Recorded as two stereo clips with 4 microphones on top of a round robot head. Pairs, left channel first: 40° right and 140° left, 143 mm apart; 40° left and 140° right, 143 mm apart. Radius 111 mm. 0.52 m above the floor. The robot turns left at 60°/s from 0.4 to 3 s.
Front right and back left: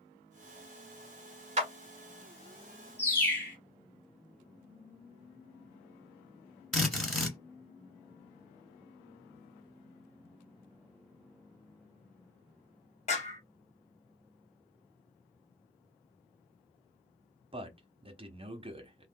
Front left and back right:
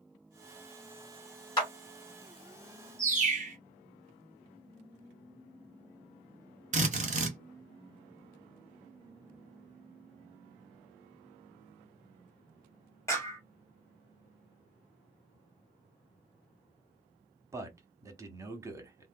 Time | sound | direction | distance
1.6 | a clap | 100° left | 1.3 m
3.0 | a bird | 115° right | 1.5 m
6.7 | a drill | 130° right | 1.6 m
13.1 | a clap | 25° right | 1.5 m
17.5 | a man speaking | 160° left | 0.9 m